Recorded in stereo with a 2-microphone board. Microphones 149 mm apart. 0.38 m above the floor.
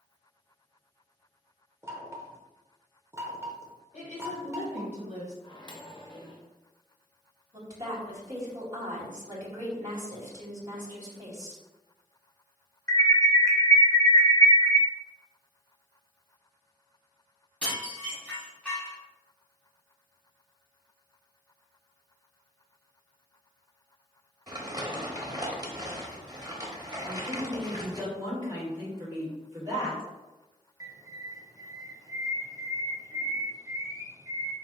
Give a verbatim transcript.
It is a living to live. Looked back with faithful eyes, like a great mastiff to his master's face. One kind thing for me for that.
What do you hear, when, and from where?
1.8 s knocking: 20° right (ahead or behind), 0.7 m
3.9 s a woman speaking: 55° left (ahead or behind), 1.8 m
5.4 s a microwave: 30° left (ahead or behind), 0.8 m
7.5 s a woman speaking: 30° right (ahead or behind), 2 m
12.9 s an alarm: 20° left (ahead or behind), 0.9 m
17.6 s dishes clattering: 10° left (ahead or behind), 2.0 m
24.5 s crumpling: 30° right (ahead or behind), 1.0 m
27.0 s a woman speaking: 25° right (ahead or behind), 1.9 m
30.8 s a bird: 20° right (ahead or behind), 0.5 m